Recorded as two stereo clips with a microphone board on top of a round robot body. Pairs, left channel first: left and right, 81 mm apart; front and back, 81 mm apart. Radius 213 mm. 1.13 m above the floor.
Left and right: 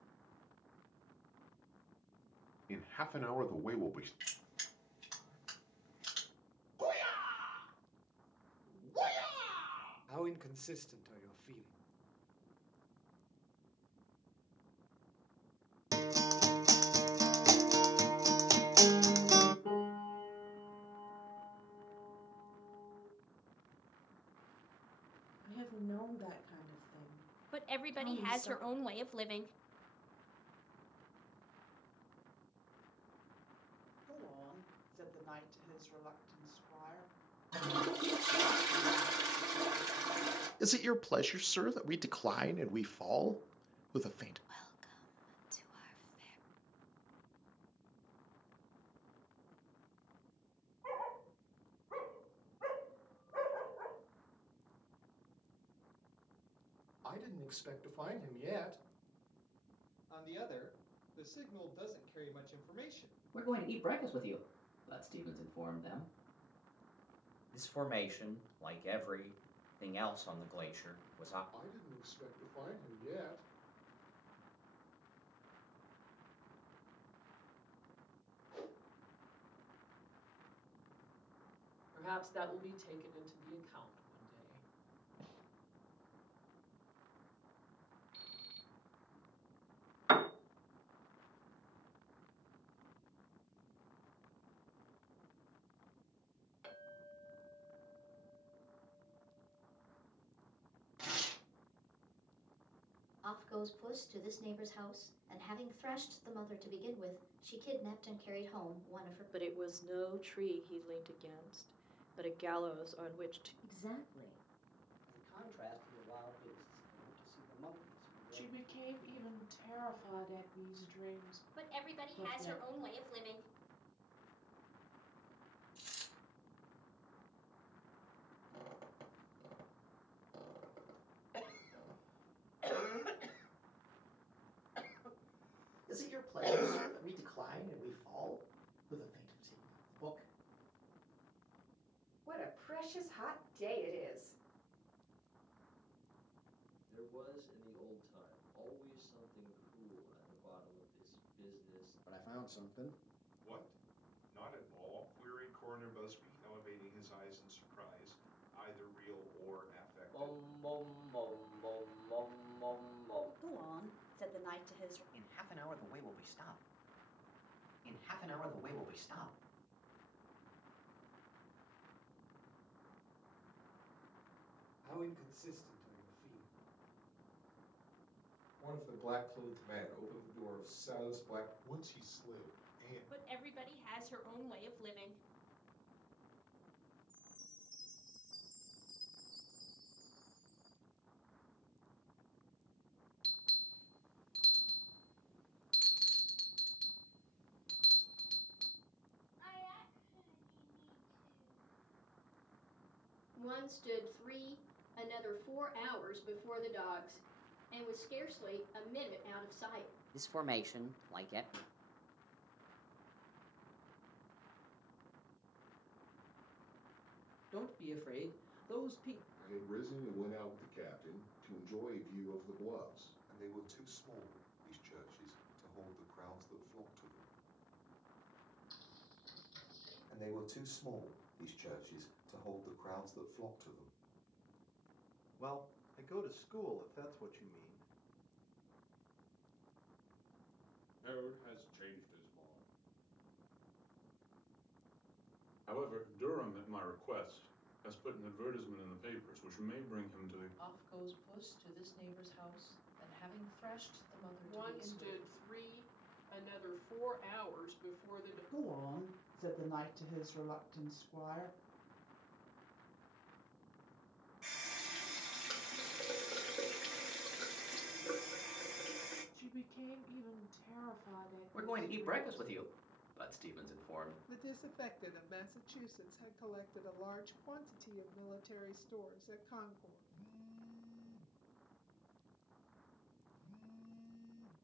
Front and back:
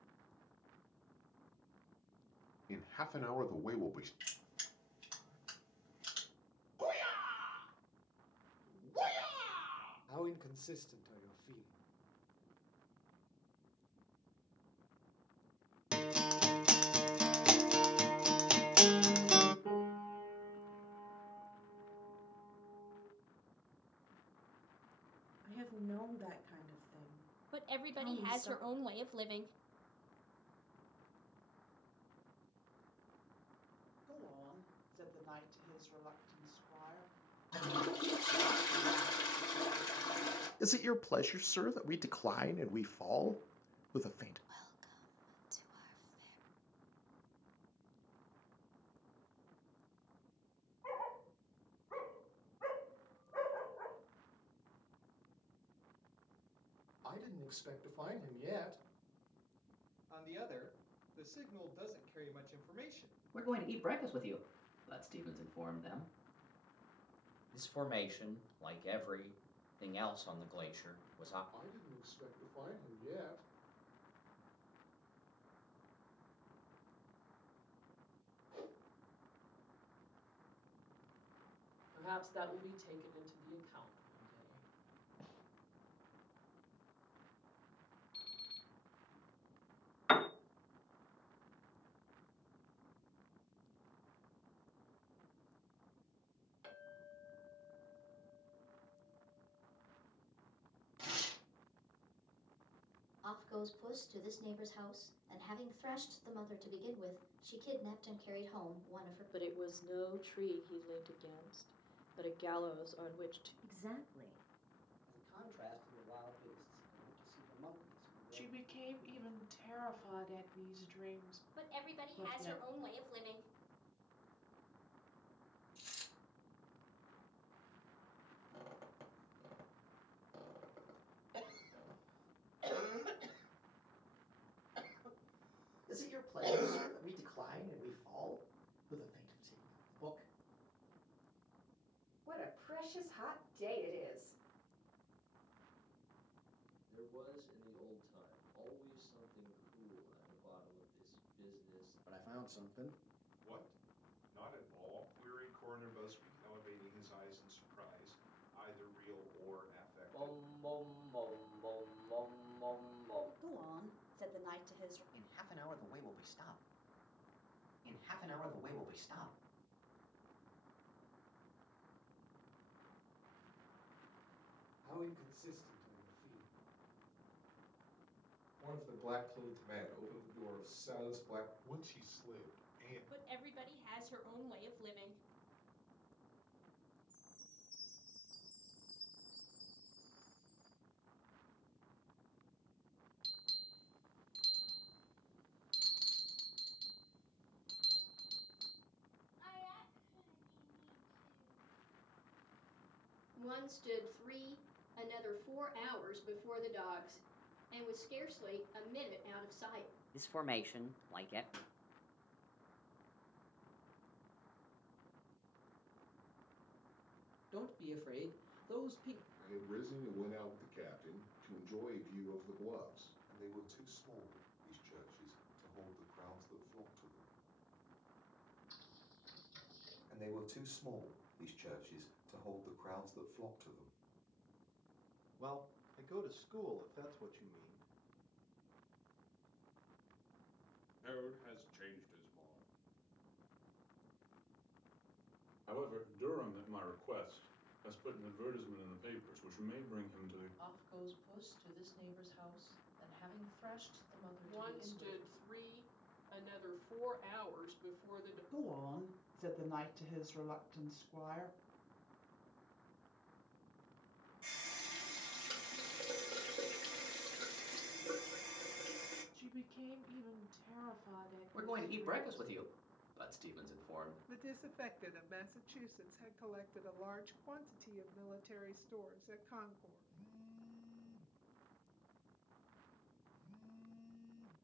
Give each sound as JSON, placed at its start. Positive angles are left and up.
{"t": 2.7, "sound": "a man speaking", "azimuth_deg": 30, "distance_m": 0.6}
{"t": 4.2, "sound": "crushing", "azimuth_deg": 180, "distance_m": 1.6}
{"t": 6.8, "sound": "a shout", "azimuth_deg": -130, "distance_m": 1.1}
{"t": 10.1, "sound": "a man speaking", "azimuth_deg": 5, "distance_m": 0.7}
{"t": 15.9, "sound": "a guitar", "azimuth_deg": -105, "distance_m": 0.6}
{"t": 19.6, "sound": "a piano", "azimuth_deg": 140, "distance_m": 2.5}
{"t": 25.4, "sound": "a woman speaking", "azimuth_deg": 110, "distance_m": 1.0}
{"t": 27.5, "sound": "a woman speaking", "azimuth_deg": 170, "distance_m": 0.5}
{"t": 34.1, "sound": "a woman speaking", "azimuth_deg": 170, "distance_m": 1.8}
{"t": 37.5, "sound": "a toilet flushing", "azimuth_deg": -40, "distance_m": 0.5}
{"t": 40.6, "sound": "a man speaking", "azimuth_deg": 0, "distance_m": 0.5}
{"t": 44.5, "sound": "whispering", "azimuth_deg": 165, "distance_m": 0.5}
{"t": 50.8, "sound": "a dog barking", "azimuth_deg": 75, "distance_m": 0.5}
{"t": 57.0, "sound": "a man speaking", "azimuth_deg": -165, "distance_m": 1.8}
{"t": 60.1, "sound": "a woman speaking", "azimuth_deg": 125, "distance_m": 1.2}
{"t": 63.3, "sound": "a man speaking", "azimuth_deg": 85, "distance_m": 1.6}
{"t": 67.5, "sound": "a man speaking", "azimuth_deg": 35, "distance_m": 0.7}
{"t": 71.5, "sound": "a man speaking", "azimuth_deg": 180, "distance_m": 3.0}
{"t": 78.5, "sound": "a whoosh", "azimuth_deg": -175, "distance_m": 1.1}
{"t": 81.9, "sound": "a woman speaking", "azimuth_deg": -165, "distance_m": 2.0}
{"t": 85.2, "sound": "a gunshot", "azimuth_deg": -85, "distance_m": 0.7}
{"t": 88.1, "sound": "an alarm clock", "azimuth_deg": -170, "distance_m": 0.6}
{"t": 90.1, "sound": "a piano", "azimuth_deg": -80, "distance_m": 0.8}
{"t": 96.6, "sound": "a clink", "azimuth_deg": -165, "distance_m": 1.7}
{"t": 101.0, "sound": "tearing paper", "azimuth_deg": -175, "distance_m": 0.5}
{"t": 103.2, "sound": "a woman speaking", "azimuth_deg": -160, "distance_m": 2.5}
{"t": 109.3, "sound": "a woman speaking", "azimuth_deg": -10, "distance_m": 0.7}
{"t": 113.6, "sound": "a woman speaking", "azimuth_deg": 115, "distance_m": 0.7}
{"t": 115.1, "sound": "a man speaking", "azimuth_deg": 165, "distance_m": 2.5}
{"t": 118.3, "sound": "a woman speaking", "azimuth_deg": 85, "distance_m": 1.7}
{"t": 121.6, "sound": "a woman speaking", "azimuth_deg": 170, "distance_m": 2.0}
{"t": 125.8, "sound": "a dropped coin", "azimuth_deg": -115, "distance_m": 0.8}
{"t": 128.5, "sound": "a squeak", "azimuth_deg": -130, "distance_m": 0.9}
{"t": 131.3, "sound": "a cough", "azimuth_deg": 160, "distance_m": 0.7}
{"t": 135.9, "sound": "a man speaking", "azimuth_deg": -145, "distance_m": 1.8}
{"t": 142.3, "sound": "a woman speaking", "azimuth_deg": -170, "distance_m": 2.0}
{"t": 146.9, "sound": "a man speaking", "azimuth_deg": -160, "distance_m": 3.0}
{"t": 152.1, "sound": "a man speaking", "azimuth_deg": 130, "distance_m": 0.8}
{"t": 153.4, "sound": "a man speaking", "azimuth_deg": 170, "distance_m": 2.5}
{"t": 160.1, "sound": "singing", "azimuth_deg": 130, "distance_m": 1.9}
{"t": 163.4, "sound": "a woman speaking", "azimuth_deg": 165, "distance_m": 1.2}
{"t": 165.1, "sound": "a man speaking", "azimuth_deg": 30, "distance_m": 0.9}
{"t": 167.8, "sound": "a man speaking", "azimuth_deg": 165, "distance_m": 4.0}
{"t": 174.8, "sound": "a man speaking", "azimuth_deg": 180, "distance_m": 3.0}
{"t": 178.6, "sound": "a man speaking", "azimuth_deg": 140, "distance_m": 2.5}
{"t": 181.6, "sound": "a man speaking", "azimuth_deg": 110, "distance_m": 2.0}
{"t": 183.1, "sound": "a woman speaking", "azimuth_deg": 165, "distance_m": 1.2}
{"t": 187.1, "sound": "a chime", "azimuth_deg": 20, "distance_m": 1.1}
{"t": 193.2, "sound": "a bell", "azimuth_deg": 170, "distance_m": 1.0}
{"t": 199.4, "sound": "a child speaking", "azimuth_deg": 30, "distance_m": 0.9}
{"t": 203.4, "sound": "a woman speaking", "azimuth_deg": 155, "distance_m": 2.5}
{"t": 210.1, "sound": "a man speaking", "azimuth_deg": -60, "distance_m": 0.5}
{"t": 211.5, "sound": "a pop", "azimuth_deg": 90, "distance_m": 1.1}
{"t": 217.5, "sound": "a woman speaking", "azimuth_deg": 160, "distance_m": 1.4}
{"t": 219.4, "sound": "a man speaking", "azimuth_deg": 130, "distance_m": 1.3}
{"t": 223.3, "sound": "a man speaking", "azimuth_deg": -175, "distance_m": 3.0}
{"t": 228.7, "sound": "typing on a keyboard", "azimuth_deg": 125, "distance_m": 1.7}
{"t": 230.1, "sound": "a man speaking", "azimuth_deg": 135, "distance_m": 2.0}
{"t": 235.4, "sound": "a man speaking", "azimuth_deg": 150, "distance_m": 1.0}
{"t": 241.0, "sound": "a man speaking", "azimuth_deg": 90, "distance_m": 1.5}
{"t": 245.7, "sound": "a man speaking", "azimuth_deg": 175, "distance_m": 3.5}
{"t": 250.6, "sound": "a woman speaking", "azimuth_deg": 165, "distance_m": 3.5}
{"t": 254.4, "sound": "a woman speaking", "azimuth_deg": 140, "distance_m": 1.5}
{"t": 258.5, "sound": "a woman speaking", "azimuth_deg": 85, "distance_m": 1.6}
{"t": 264.4, "sound": "a running tap", "azimuth_deg": -175, "distance_m": 0.6}
{"t": 269.3, "sound": "a woman speaking", "azimuth_deg": 145, "distance_m": 1.0}
{"t": 271.5, "sound": "a man speaking", "azimuth_deg": 160, "distance_m": 1.4}
{"t": 274.3, "sound": "a woman speaking", "azimuth_deg": 110, "distance_m": 0.7}
{"t": 280.1, "sound": "a phone buzzing", "azimuth_deg": 110, "distance_m": 1.6}